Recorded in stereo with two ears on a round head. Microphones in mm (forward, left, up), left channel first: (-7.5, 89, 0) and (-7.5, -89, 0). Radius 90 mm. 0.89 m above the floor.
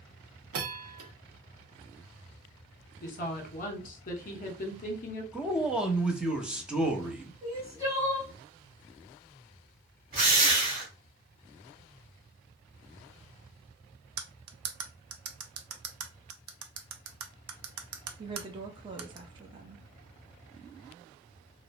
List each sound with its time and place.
0.5 s a bell: 85° right, 0.7 m
3.0 s a woman speaking: 45° left (ahead or behind), 1.0 m
5.3 s a man speaking: 5° right (ahead or behind), 0.7 m
7.4 s crying: 15° right (ahead or behind), 1.8 m
10.1 s a drill: 45° right (ahead or behind), 1.8 m
14.2 s cutlery clinking: 80° right, 0.6 m
18.2 s a woman speaking: 25° right (ahead or behind), 0.7 m